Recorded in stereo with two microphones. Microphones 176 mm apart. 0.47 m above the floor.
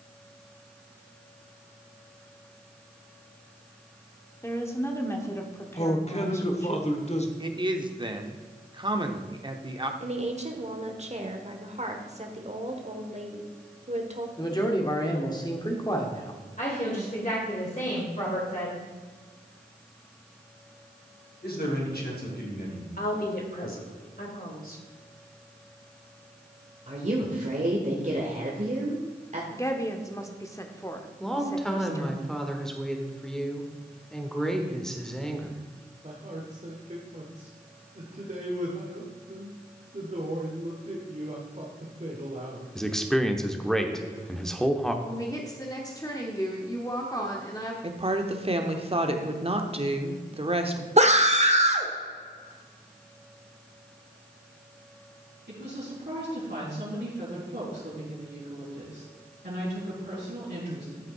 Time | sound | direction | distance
4.4 | a woman speaking | 15° left (ahead or behind) | 1.1 m
5.8 | a man speaking | 40° left (ahead or behind) | 1.1 m
7.4 | a man speaking | 25° right (ahead or behind) | 0.8 m
10.0 | a woman speaking | 40° right (ahead or behind) | 1.2 m
14.4 | a man speaking | 25° left (ahead or behind) | 1.1 m
16.6 | a woman speaking | 45° left (ahead or behind) | 1.9 m
21.4 | a man speaking | 65° left (ahead or behind) | 3 m
23.0 | a woman speaking | 55° left (ahead or behind) | 2 m
26.9 | a woman speaking | 45° right (ahead or behind) | 1.5 m
29.5 | a woman speaking | 20° left (ahead or behind) | 0.9 m
31.2 | a woman speaking | 5° left (ahead or behind) | 1.2 m
36.0 | a man speaking | 40° right (ahead or behind) | 1.3 m
42.8 | a man speaking | 5° left (ahead or behind) | 0.8 m
45.0 | a woman speaking | 20° left (ahead or behind) | 1.1 m
47.8 | a woman speaking | 35° right (ahead or behind) | 0.9 m
51.0 | a scream | 40° right (ahead or behind) | 1.1 m
55.5 | a woman speaking | 75° right (ahead or behind) | 4 m